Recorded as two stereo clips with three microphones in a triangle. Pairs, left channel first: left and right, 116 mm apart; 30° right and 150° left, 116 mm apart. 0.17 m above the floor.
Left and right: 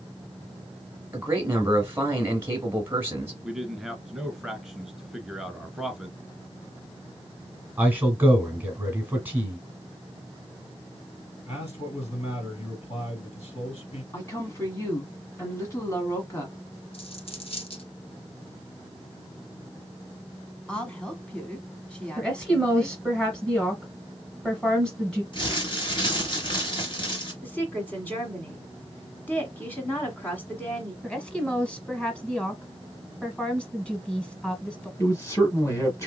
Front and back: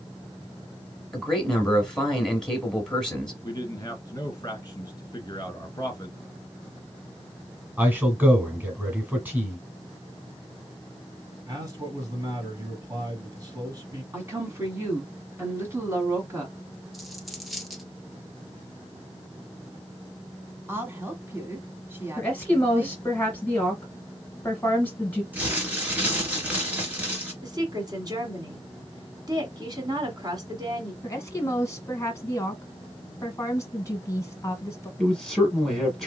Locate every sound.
1.1 s a man speaking: 105° right, 1.1 m
3.4 s a man speaking: straight ahead, 1.3 m
7.8 s a man speaking: 150° right, 1.6 m
11.5 s a man speaking: 90° left, 2.5 m
14.1 s a woman speaking: 115° left, 1.6 m
16.9 s a dropped coin: 60° left, 1.0 m
20.7 s a woman speaking: 155° left, 1.1 m
22.2 s a woman speaking: 20° left, 1.2 m
25.3 s crumpling: 80° left, 1.8 m
27.4 s a woman speaking: 150° left, 1.6 m
31.0 s a woman speaking: 15° left, 1.2 m
35.0 s a man speaking: 55° left, 1.5 m